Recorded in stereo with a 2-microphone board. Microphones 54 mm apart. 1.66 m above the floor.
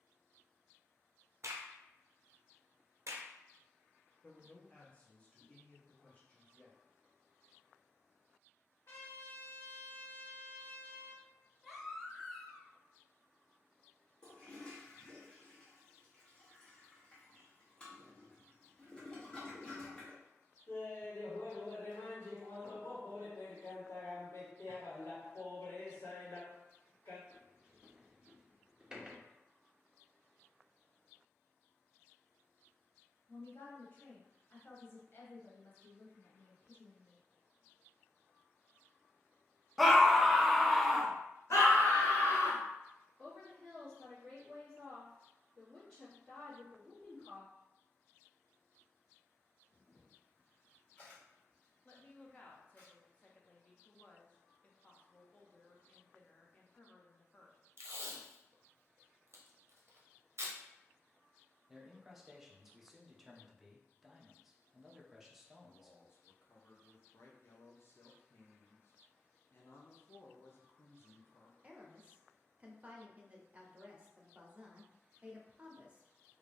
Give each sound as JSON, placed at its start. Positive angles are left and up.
{"t": 1.4, "sound": "a crack", "side_deg": -60, "distance_m": 0.5}
{"t": 4.2, "sound": "a man speaking", "side_deg": 20, "distance_m": 1.1}
{"t": 8.9, "sound": "a trumpet", "side_deg": 45, "distance_m": 1.7}
{"t": 11.6, "sound": "a baby crying", "side_deg": 0, "distance_m": 0.7}
{"t": 14.2, "sound": "a toilet flushing", "side_deg": 20, "distance_m": 1.2}
{"t": 20.7, "sound": "laughter", "side_deg": 80, "distance_m": 1.4}
{"t": 27.3, "sound": "a sliding door", "side_deg": -15, "distance_m": 0.7}
{"t": 33.3, "sound": "a woman speaking", "side_deg": 45, "distance_m": 1.1}
{"t": 39.8, "sound": "a scream", "side_deg": 0, "distance_m": 0.5}
{"t": 41.5, "sound": "a scream", "side_deg": 65, "distance_m": 1.3}
{"t": 43.2, "sound": "a woman speaking", "side_deg": 20, "distance_m": 1.8}
{"t": 49.7, "sound": "a camera shutter", "side_deg": 25, "distance_m": 1.7}
{"t": 51.9, "sound": "a woman speaking", "side_deg": 30, "distance_m": 0.8}
{"t": 57.8, "sound": "tape being pulled", "side_deg": -50, "distance_m": 0.8}
{"t": 61.7, "sound": "a man speaking", "side_deg": -10, "distance_m": 0.8}
{"t": 65.7, "sound": "a man speaking", "side_deg": 50, "distance_m": 0.7}
{"t": 71.6, "sound": "a woman speaking", "side_deg": -25, "distance_m": 0.7}